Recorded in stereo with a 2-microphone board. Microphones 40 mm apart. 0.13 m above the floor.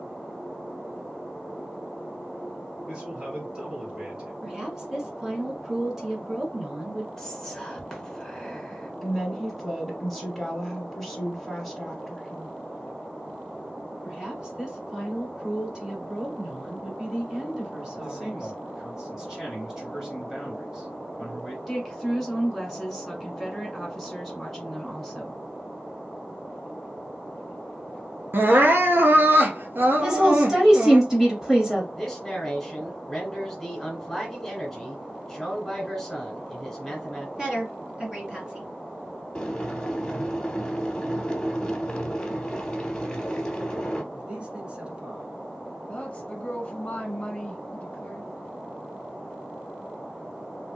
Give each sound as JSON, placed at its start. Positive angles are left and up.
{"t": 2.9, "sound": "a man speaking", "side_deg": -15, "distance_m": 2.5}
{"t": 4.4, "sound": "a woman speaking", "side_deg": -15, "distance_m": 1.4}
{"t": 7.2, "sound": "whispering", "side_deg": 15, "distance_m": 1.3}
{"t": 9.0, "sound": "a woman speaking", "side_deg": 5, "distance_m": 1.2}
{"t": 14.0, "sound": "a woman speaking", "side_deg": -20, "distance_m": 1.3}
{"t": 17.9, "sound": "a man speaking", "side_deg": -10, "distance_m": 2.0}
{"t": 21.7, "sound": "a woman speaking", "side_deg": -5, "distance_m": 1.7}
{"t": 28.3, "sound": "crying", "side_deg": -60, "distance_m": 0.7}
{"t": 30.0, "sound": "a woman speaking", "side_deg": -10, "distance_m": 2.0}
{"t": 31.9, "sound": "a man speaking", "side_deg": 10, "distance_m": 1.6}
{"t": 37.4, "sound": "a woman speaking", "side_deg": -20, "distance_m": 1.5}
{"t": 39.4, "sound": "boiling", "side_deg": 20, "distance_m": 0.9}
{"t": 44.1, "sound": "a man speaking", "side_deg": -25, "distance_m": 1.3}
{"t": 45.9, "sound": "a woman speaking", "side_deg": 30, "distance_m": 1.1}